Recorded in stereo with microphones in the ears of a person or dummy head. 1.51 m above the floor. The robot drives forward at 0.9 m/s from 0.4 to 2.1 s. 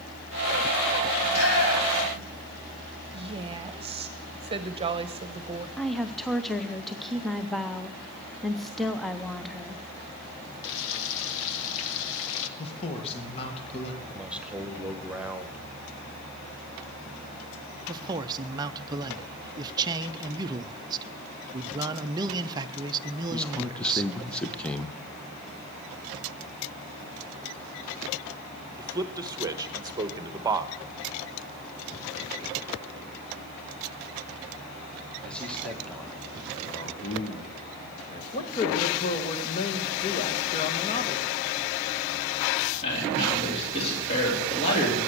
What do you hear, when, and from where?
1.2 s a shout: 85° left, 7 m; by 2.3 s 80° left, 7 m
3.1 s a woman speaking: 25° right (ahead or behind), 1.1 m
5.8 s a woman speaking: 5° left (ahead or behind), 0.7 m
10.6 s frying: 65° left (ahead or behind), 0.9 m
12.6 s a man speaking: 30° left (ahead or behind), 1.8 m
14.0 s a man speaking: 5° right (ahead or behind), 1.6 m
17.9 s a man speaking: 20° right (ahead or behind), 0.6 m
23.3 s a man speaking: 5° left (ahead or behind), 0.9 m
28.8 s a man speaking: 15° right (ahead or behind), 1.1 m
35.2 s a man speaking: 5° left (ahead or behind), 1.3 m
36.7 s a man speaking: 30° left (ahead or behind), 1.1 m
38.3 s a man speaking: 40° left (ahead or behind), 1.7 m
42.8 s a man speaking: 35° left (ahead or behind), 3.5 m